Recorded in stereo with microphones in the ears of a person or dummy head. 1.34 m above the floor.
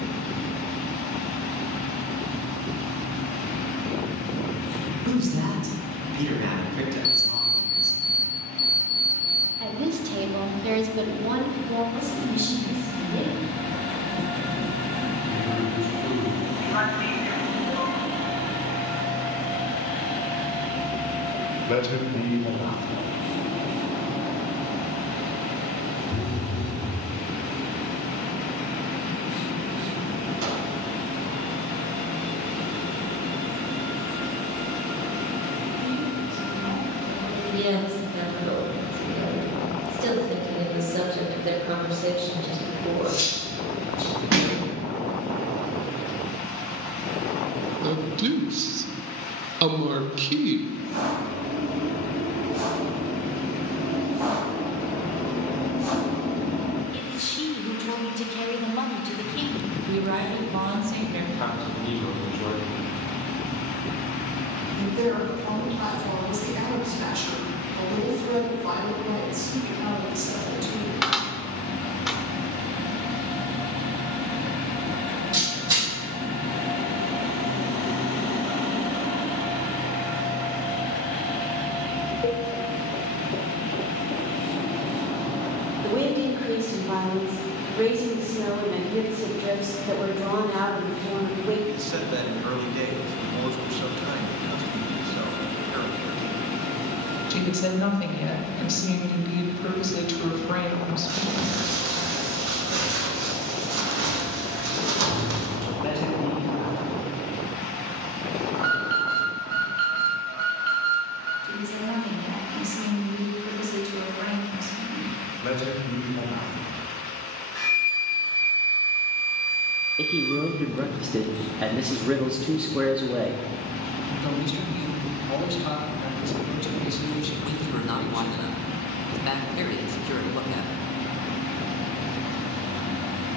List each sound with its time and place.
5.0 s a man speaking: 80° right, 2.5 m
7.0 s an alarm clock: 65° left (ahead or behind), 1.3 m
9.6 s a woman speaking: 55° right (ahead or behind), 0.9 m
11.9 s a woman speaking: 5° right (ahead or behind), 2 m
15.3 s a man speaking: 45° left (ahead or behind), 3 m
16.6 s a man speaking: 30° left (ahead or behind), 1.7 m
21.7 s a man speaking: 45° left (ahead or behind), 1.2 m
26.1 s a phone buzzing: 55° left (ahead or behind), 0.9 m
30.4 s a gunshot: 85° right, 1.2 m
35.7 s a woman speaking: 85° right, 2.5 m
37.5 s a woman speaking: 35° right (ahead or behind), 1.6 m
42.7 s cutlery clinking: 50° left (ahead or behind), 3 m
44.3 s a thud: 60° right (ahead or behind), 1.3 m
47.8 s a woman speaking: 40° right (ahead or behind), 0.5 m
50.8 s footsteps: 55° right (ahead or behind), 2.5 m; by 56.8 s 25° left (ahead or behind), 2.5 m
56.9 s a man speaking: 40° left (ahead or behind), 0.9 m
59.9 s a woman speaking: 60° right (ahead or behind), 1.2 m
61.3 s a man speaking: 40° left (ahead or behind), 1.3 m
64.8 s a woman speaking: 60° right (ahead or behind), 3 m
71.0 s a cupboard door: 5° right (ahead or behind), 0.8 m
75.3 s a camera shutter: 15° right (ahead or behind), 2.5 m
82.2 s dishes clattering: 30° left (ahead or behind), 0.7 m
85.8 s a woman speaking: 10° right (ahead or behind), 1.4 m
91.7 s a man speaking: 75° right (ahead or behind), 1.0 m
97.3 s a woman speaking: 45° left (ahead or behind), 1.4 m
101.1 s crumpling: 65° right (ahead or behind), 1.2 m
105.8 s a man speaking: 30° left (ahead or behind), 2.5 m
108.5 s an alarm: 70° right (ahead or behind), 1.8 m
111.4 s a woman speaking: 80° right, 1.5 m
115.4 s a man speaking: 65° left (ahead or behind), 1.3 m
117.5 s a flute: 20° left (ahead or behind), 0.6 m
120.0 s a man speaking: 10° right (ahead or behind), 0.5 m
124.1 s a man speaking: 70° left (ahead or behind), 1.3 m
127.4 s a man speaking: 80° left, 1.0 m